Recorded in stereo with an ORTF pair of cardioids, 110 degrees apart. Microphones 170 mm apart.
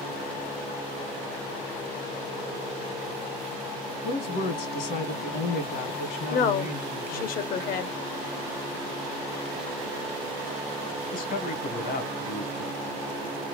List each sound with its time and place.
4.0 s a woman speaking: 70° left, 2.0 m
6.3 s a woman speaking: 60° left, 0.8 m
11.1 s a man speaking: 55° left, 1.2 m